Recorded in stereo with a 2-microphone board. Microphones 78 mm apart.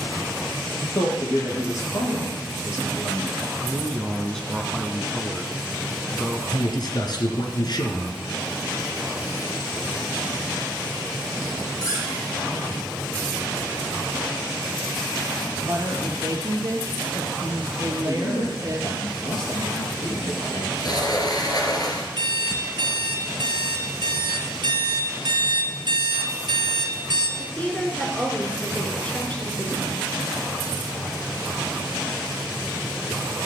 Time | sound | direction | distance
0.8 | a man speaking | 40° left (ahead or behind) | 5 m
3.6 | a man speaking | 5° left (ahead or behind) | 1.6 m
6.5 | a man speaking | 55° left (ahead or behind) | 2.5 m
11.8 | a squeak | 45° left (ahead or behind) | 6.5 m
15.7 | a woman speaking | 40° right (ahead or behind) | 3 m
18.1 | a man speaking | 70° left (ahead or behind) | 4 m
20.8 | a sliding door | 55° left (ahead or behind) | 2.5 m
22.2 | an alarm clock | 65° right (ahead or behind) | 1.6 m
27.4 | a woman speaking | 15° left (ahead or behind) | 3 m